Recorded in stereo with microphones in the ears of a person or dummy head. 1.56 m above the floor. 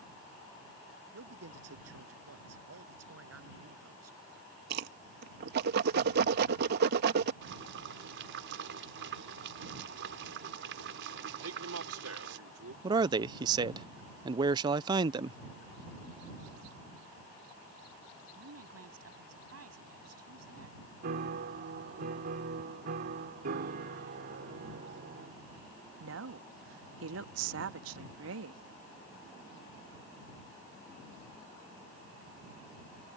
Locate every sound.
1.1 s a man speaking: 70° right (ahead or behind)
4.7 s a whoosh: 65° right (ahead or behind)
7.4 s boiling: 75° right (ahead or behind)
11.4 s a man speaking: 80° right
12.8 s a man speaking: 30° right (ahead or behind)
18.3 s a woman speaking: 80° right
21.0 s a piano: 45° right (ahead or behind)
26.0 s a woman speaking: 65° right (ahead or behind)